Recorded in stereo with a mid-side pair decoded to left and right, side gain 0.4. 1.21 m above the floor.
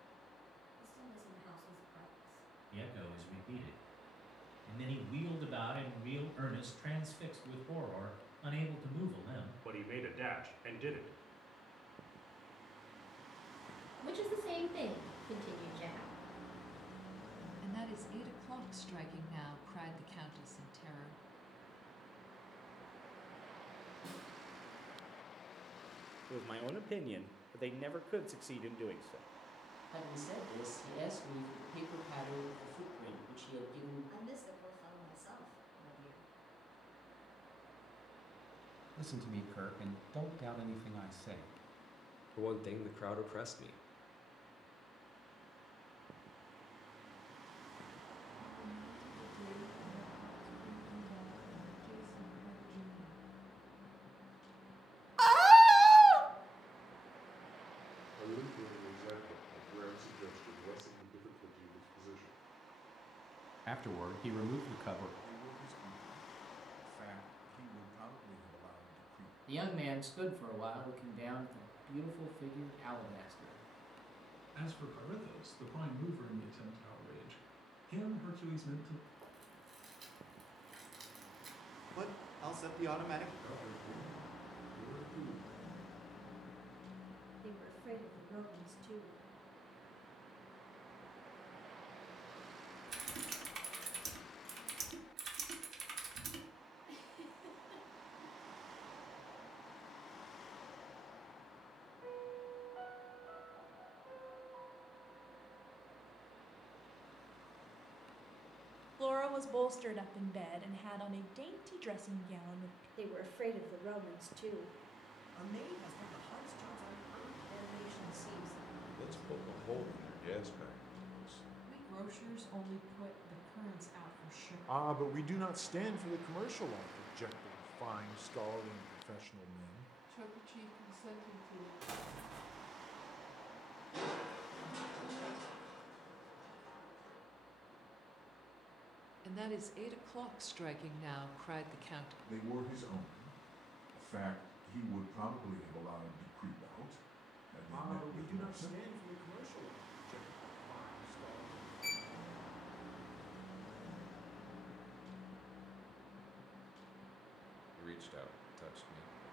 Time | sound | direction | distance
0.8 | a woman speaking | 65° right | 2.5 m
2.7 | a man speaking | 65° right | 2 m
9.7 | a man speaking | 65° right | 0.9 m
14.0 | a woman speaking | 60° right | 1.9 m
17.6 | a woman speaking | 25° right | 0.8 m
24.0 | a snare drum | 60° right | 1.5 m
26.3 | a man speaking | 15° right | 0.5 m
29.9 | a woman speaking | 70° right | 1.6 m
34.1 | a woman speaking | 70° right | 3 m
39.0 | a man speaking | 40° right | 0.8 m
42.4 | a man speaking | 55° left | 0.6 m
48.4 | a woman speaking | 50° right | 1.2 m
55.2 | a scream | 25° right | 0.8 m
58.2 | a man speaking | 60° right | 0.8 m
63.7 | a man speaking | 15° right | 0.7 m
65.2 | a man speaking | 45° right | 0.9 m
69.5 | a man speaking | 45° right | 1.2 m
74.5 | a man speaking | 65° right | 2 m
79.1 | chewing | 55° right | 1.4 m
82.0 | a man speaking | 70° right | 0.8 m
83.4 | a man speaking | 60° right | 1.7 m
87.4 | a woman speaking | 50° right | 1.3 m
92.9 | typing on a keyboard | 70° right | 0.9 m
96.9 | a giggle | 70° right | 2 m
102.0 | a piano | 50° right | 1.2 m
109.0 | a woman speaking | 25° right | 0.7 m
113.0 | a woman speaking | 55° right | 0.8 m
115.3 | a man speaking | 60° right | 1.3 m
117.5 | a woman speaking | 70° right | 1.7 m
119.0 | a man speaking | 60° left | 0.6 m
121.7 | a woman speaking | 50° right | 1.2 m
124.7 | a man speaking | 20° right | 0.5 m
130.1 | a woman speaking | 65° right | 1.6 m
131.8 | an explosion | 60° right | 0.8 m
133.9 | crushing | 65° right | 2.5 m
139.2 | a woman speaking | 30° right | 0.6 m
142.2 | a man speaking | 60° right | 1.7 m
147.7 | a man speaking | 65° right | 1.1 m
151.8 | a violin | 15° left | 0.5 m
157.8 | a man speaking | 30° right | 0.7 m